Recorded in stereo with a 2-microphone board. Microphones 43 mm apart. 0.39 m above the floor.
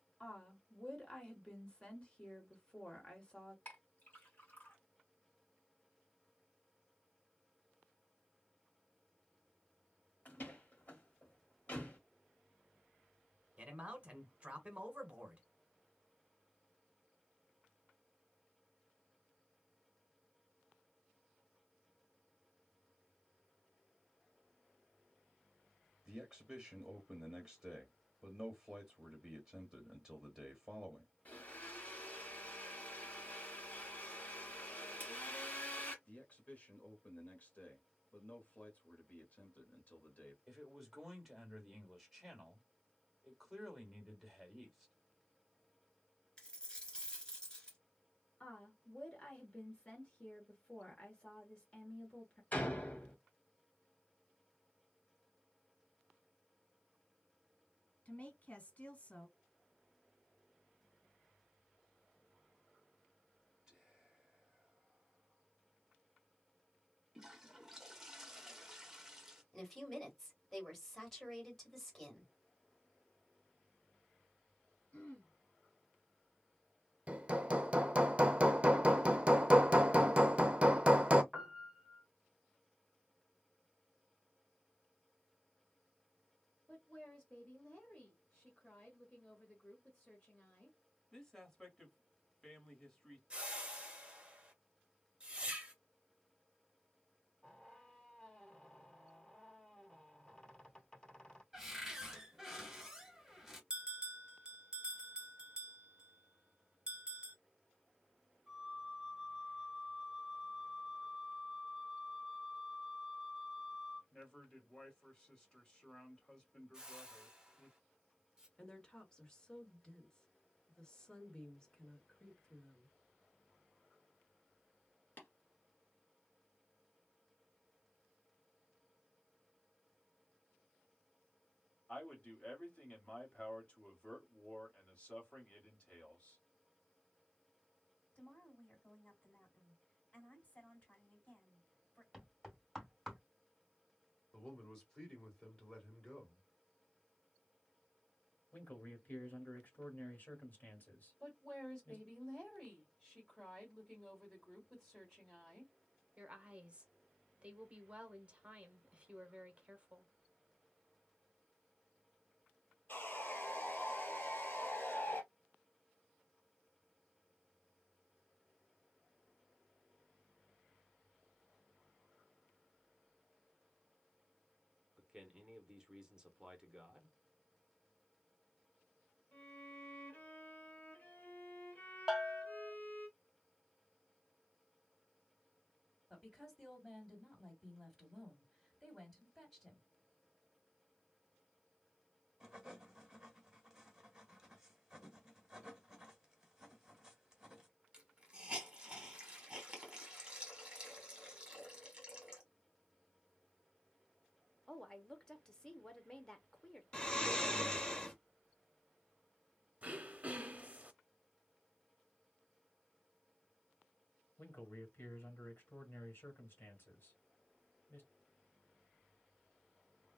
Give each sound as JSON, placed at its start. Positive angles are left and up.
{"t": 0.2, "sound": "a woman speaking", "side_deg": 25, "distance_m": 1.6}
{"t": 3.6, "sound": "a clink", "side_deg": 40, "distance_m": 1.9}
{"t": 10.2, "sound": "a door slam", "side_deg": 40, "distance_m": 1.5}
{"t": 13.6, "sound": "a man speaking", "side_deg": -30, "distance_m": 1.4}
{"t": 26.1, "sound": "a man speaking", "side_deg": -15, "distance_m": 1.3}
{"t": 31.2, "sound": "a blender", "side_deg": 40, "distance_m": 1.6}
{"t": 36.0, "sound": "a man speaking", "side_deg": 35, "distance_m": 1.1}
{"t": 40.5, "sound": "a man speaking", "side_deg": -5, "distance_m": 1.6}
{"t": 46.4, "sound": "a dropped coin", "side_deg": 20, "distance_m": 1.4}
{"t": 48.4, "sound": "a woman speaking", "side_deg": 20, "distance_m": 1.0}
{"t": 52.5, "sound": "a door slam", "side_deg": 35, "distance_m": 1.2}
{"t": 58.0, "sound": "a woman speaking", "side_deg": 35, "distance_m": 1.9}
{"t": 63.7, "sound": "whispering", "side_deg": -15, "distance_m": 1.1}
{"t": 67.2, "sound": "a toilet flushing", "side_deg": -10, "distance_m": 0.8}
{"t": 69.5, "sound": "a woman speaking", "side_deg": 10, "distance_m": 2.0}
{"t": 74.9, "sound": "throat clearing", "side_deg": 30, "distance_m": 2.0}
{"t": 77.1, "sound": "hammering", "side_deg": -30, "distance_m": 0.5}
{"t": 81.3, "sound": "a piano", "side_deg": -15, "distance_m": 0.9}
{"t": 86.7, "sound": "a woman speaking", "side_deg": 25, "distance_m": 1.1}
{"t": 91.1, "sound": "a man speaking", "side_deg": 10, "distance_m": 1.5}
{"t": 93.3, "sound": "a whoosh", "side_deg": -25, "distance_m": 1.2}
{"t": 97.4, "sound": "a squeak", "side_deg": 20, "distance_m": 1.7}
{"t": 101.5, "sound": "a cupboard door", "side_deg": -5, "distance_m": 2.0}
{"t": 103.7, "sound": "a bell", "side_deg": -20, "distance_m": 1.1}
{"t": 108.5, "sound": "a flute", "side_deg": -5, "distance_m": 2.0}
{"t": 114.1, "sound": "a man speaking", "side_deg": 20, "distance_m": 2.0}
{"t": 116.7, "sound": "a whoosh", "side_deg": -15, "distance_m": 0.8}
{"t": 118.6, "sound": "a woman speaking", "side_deg": 20, "distance_m": 1.3}
{"t": 125.2, "sound": "tapping", "side_deg": 50, "distance_m": 1.6}
{"t": 131.9, "sound": "a man speaking", "side_deg": 30, "distance_m": 2.0}
{"t": 138.2, "sound": "a woman speaking", "side_deg": 30, "distance_m": 2.5}
{"t": 142.1, "sound": "knocking", "side_deg": 0, "distance_m": 1.9}
{"t": 144.3, "sound": "a man speaking", "side_deg": 15, "distance_m": 2.0}
{"t": 148.5, "sound": "a man speaking", "side_deg": 45, "distance_m": 1.3}
{"t": 151.2, "sound": "a woman speaking", "side_deg": 10, "distance_m": 1.9}
{"t": 156.2, "sound": "a woman speaking", "side_deg": -30, "distance_m": 0.8}
{"t": 162.9, "sound": "sawing", "side_deg": 50, "distance_m": 1.6}
{"t": 175.0, "sound": "a man speaking", "side_deg": -15, "distance_m": 0.8}
{"t": 179.3, "sound": "a violin", "side_deg": 35, "distance_m": 1.0}
{"t": 182.1, "sound": "a bell", "side_deg": -5, "distance_m": 0.6}
{"t": 186.1, "sound": "a woman speaking", "side_deg": 0, "distance_m": 1.7}
{"t": 192.4, "sound": "writing", "side_deg": -15, "distance_m": 1.5}
{"t": 197.9, "sound": "a hiss", "side_deg": -20, "distance_m": 1.4}
{"t": 204.7, "sound": "a woman speaking", "side_deg": 15, "distance_m": 0.8}
{"t": 206.9, "sound": "snoring", "side_deg": 20, "distance_m": 1.3}
{"t": 209.8, "sound": "throat clearing", "side_deg": -30, "distance_m": 0.5}
{"t": 214.4, "sound": "a man speaking", "side_deg": 60, "distance_m": 1.4}